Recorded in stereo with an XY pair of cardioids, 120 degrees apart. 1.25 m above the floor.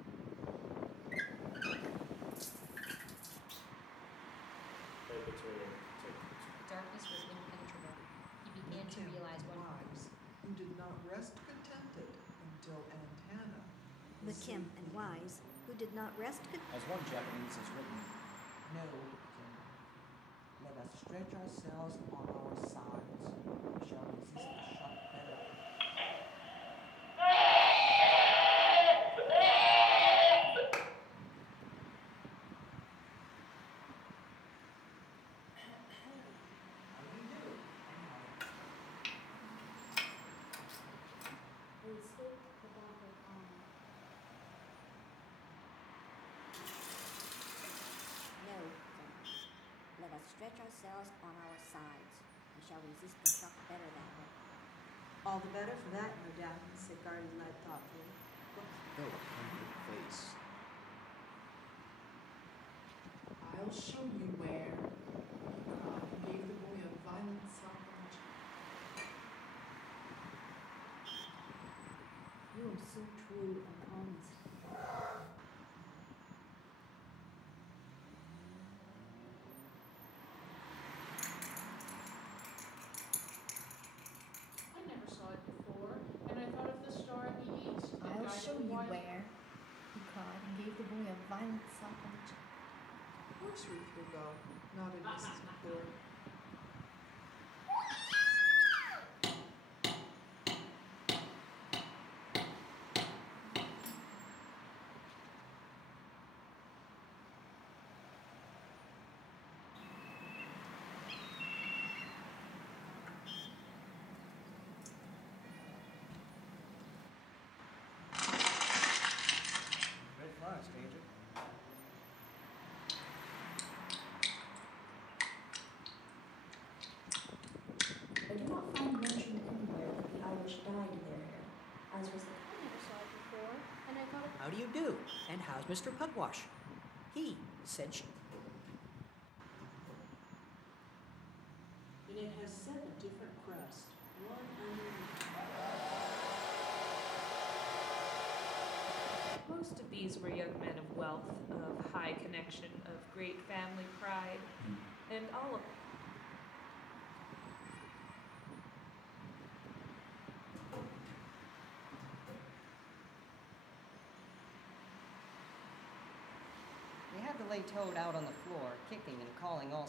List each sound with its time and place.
1.1 s a squeak: 10° left, 0.6 m
3.5 s a clunk: 40° left, 3.5 m
5.1 s tearing paper: 50° left, 1.1 m
6.6 s a woman speaking: 40° left, 1.2 m
8.6 s a woman speaking: 55° left, 1.5 m
14.2 s a woman speaking: 20° left, 0.5 m
16.7 s a man speaking: 35° left, 1.1 m
18.6 s a woman speaking: 15° left, 0.8 m
24.4 s a baby crying: 50° left, 3 m
30.7 s a clap: 65° left, 2 m
35.5 s throat clearing: 35° left, 1.6 m
36.9 s a man speaking: 60° left, 3 m
38.4 s chopping: 50° left, 1.1 m
41.8 s a woman speaking: 35° left, 0.9 m
46.5 s a running tap: 50° left, 1.4 m
48.4 s a woman speaking: 40° left, 0.6 m
53.2 s hammering: 35° left, 1.3 m
55.2 s a woman speaking: 55° left, 1.1 m
58.7 s a man speaking: 40° left, 0.7 m
63.4 s a woman speaking: 65° left, 2.5 m
69.0 s a clink: 45° left, 2.5 m
72.5 s a woman speaking: 40° left, 0.7 m
74.3 s a cat meowing: 70° left, 2.5 m
81.2 s a bell: 35° left, 3 m
84.7 s a woman speaking: 65° left, 3.5 m
88.0 s a woman speaking: 5° left, 0.6 m
93.4 s a woman speaking: 45° left, 1.2 m
95.0 s laughter: 35° left, 1.9 m
97.7 s a baby crying: 65° left, 0.9 m
99.2 s hammering: 35° left, 2 m
103.8 s cutlery clinking: 60° left, 1.5 m
109.8 s a bird: 25° left, 0.9 m
116.1 s crumpling: 25° left, 1.1 m
120.0 s a man speaking: 30° left, 1.1 m
121.3 s dishes clattering: 35° left, 1.6 m
122.9 s a splash: 45° left, 1.1 m
128.3 s a woman speaking: 60° left, 2.5 m
132.5 s a woman speaking: 60° right, 0.5 m
134.4 s a man speaking: 20° left, 0.6 m
138.1 s a drawer: 65° left, 2.5 m
142.1 s a woman speaking: 40° left, 3 m
145.2 s a hair dryer: 45° left, 0.6 m
149.5 s a woman speaking: 40° left, 0.9 m
154.6 s breathing: 50° left, 3.5 m
160.5 s a drawer: 50° left, 2.0 m
167.1 s a man speaking: 10° right, 0.6 m